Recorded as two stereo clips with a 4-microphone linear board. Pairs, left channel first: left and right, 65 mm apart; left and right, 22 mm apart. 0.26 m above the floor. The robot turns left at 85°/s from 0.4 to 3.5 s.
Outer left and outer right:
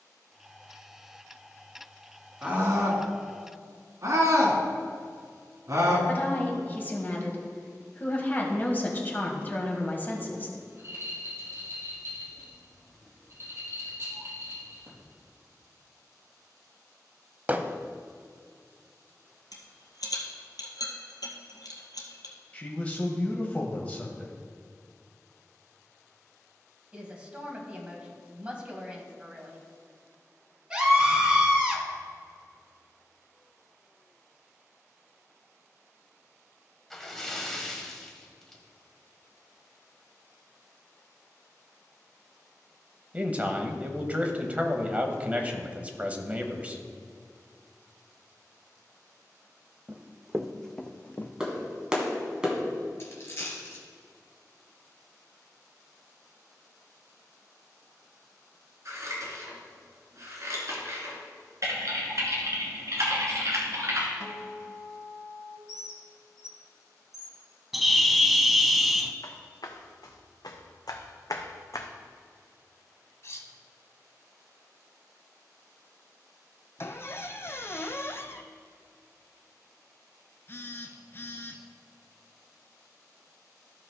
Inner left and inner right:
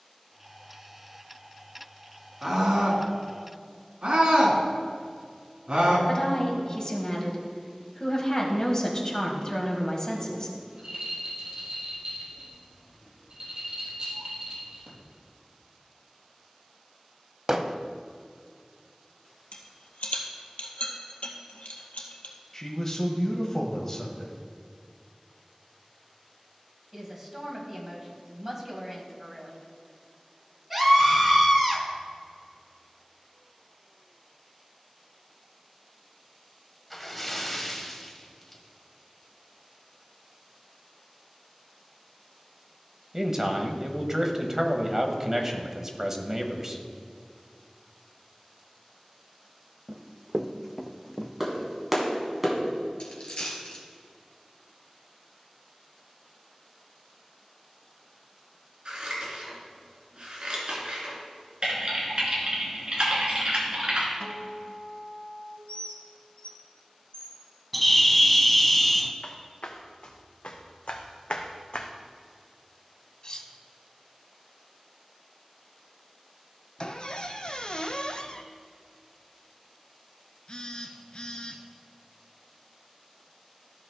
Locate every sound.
2.4 s a scream: 25° right (ahead or behind), 2 m; by 6.0 s 50° right (ahead or behind), 2 m
6.1 s a woman speaking: 30° left (ahead or behind), 1.8 m
10.7 s a rattle: 40° right (ahead or behind), 3.5 m
17.5 s hammering: 25° right (ahead or behind), 0.6 m
19.5 s a rattle: 85° left, 1.8 m
22.5 s a man speaking: 25° left (ahead or behind), 1.0 m
26.9 s a woman speaking: 15° right (ahead or behind), 1.8 m
30.7 s a scream: 15° right (ahead or behind), 2 m
36.9 s a splash: 5° left (ahead or behind), 1.4 m
43.1 s a man speaking: 20° right (ahead or behind), 1.0 m
49.9 s running footsteps: 20° right (ahead or behind), 1.0 m; by 51.3 s 30° left (ahead or behind), 0.9 m
51.4 s a clap: 10° right (ahead or behind), 2 m
53.0 s a dropped coin: 45° left (ahead or behind), 2.5 m
58.9 s scissors: 50° right (ahead or behind), 2.5 m
61.6 s typing on a keyboard: 50° right (ahead or behind), 2.5 m
64.2 s a guitar: 45° left (ahead or behind), 2 m
65.7 s a bird: 55° left (ahead or behind), 1.3 m
67.7 s a bird: centre (ahead or behind), 0.6 m
69.2 s footsteps: 70° left (ahead or behind), 1.7 m; by 71.9 s 55° left (ahead or behind), 1.2 m
73.2 s cutlery clinking: 50° left (ahead or behind), 0.9 m
76.8 s a squeak: 40° left (ahead or behind), 0.7 m
80.5 s a phone buzzing: 40° left (ahead or behind), 1.0 m